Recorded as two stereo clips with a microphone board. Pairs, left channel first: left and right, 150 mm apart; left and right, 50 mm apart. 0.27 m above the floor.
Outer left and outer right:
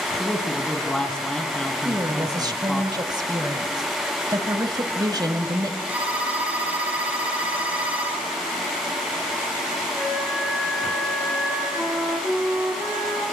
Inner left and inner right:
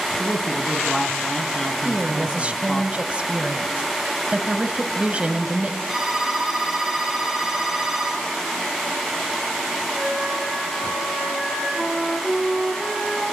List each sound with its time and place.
0.1 s a man speaking: 5° left (ahead or behind), 2 m
1.9 s a woman speaking: 30° right (ahead or behind), 1.5 m
5.9 s a phone ringing: 10° right (ahead or behind), 3 m
10.0 s a flute: 5° left (ahead or behind), 8.5 m
11.8 s a flute: 10° right (ahead or behind), 8.5 m